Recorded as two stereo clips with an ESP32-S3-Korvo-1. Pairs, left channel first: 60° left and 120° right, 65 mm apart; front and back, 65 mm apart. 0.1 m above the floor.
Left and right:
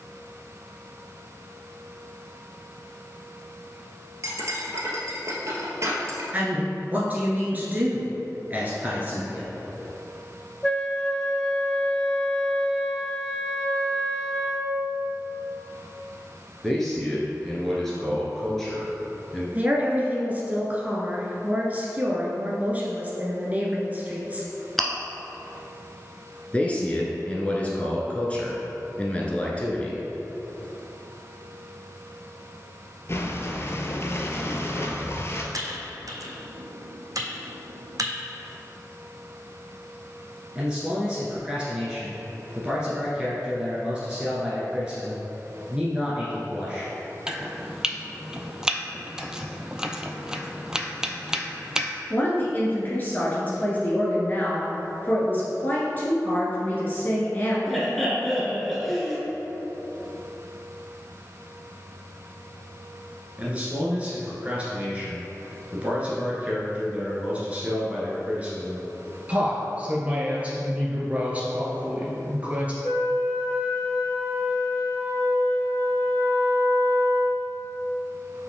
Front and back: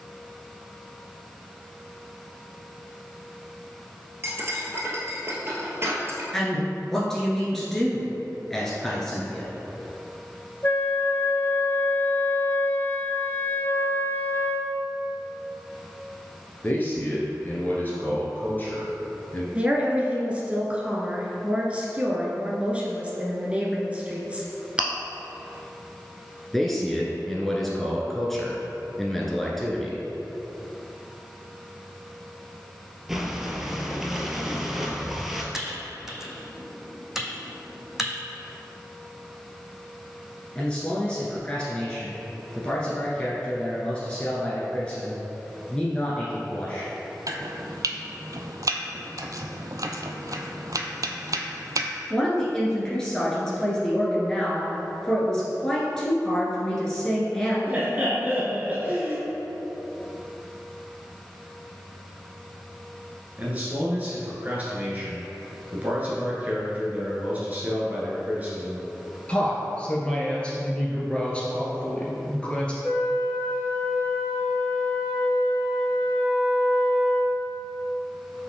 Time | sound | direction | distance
4.2 | cutlery clinking | 140° right | 1.4 m
6.3 | a man speaking | 80° right | 1.4 m
10.6 | a flute | 10° right | 0.5 m
16.6 | a man speaking | 20° right | 1.8 m
19.6 | a woman speaking | 135° right | 1.1 m
24.8 | chewing | 145° left | 1.0 m
26.5 | a man speaking | 80° left | 1.1 m
33.1 | breathing | 95° left | 0.7 m
35.5 | typing on a keyboard | 95° right | 0.8 m
40.5 | a man speaking | 60° right | 1.3 m
47.3 | chopping | 160° left | 0.5 m
52.1 | a woman speaking | 70° left | 1.8 m
57.7 | laughter | 150° left | 1.7 m
63.4 | a man speaking | 155° right | 1.7 m
69.3 | a man speaking | 65° right | 1.6 m
72.8 | a flute | 65° left | 1.7 m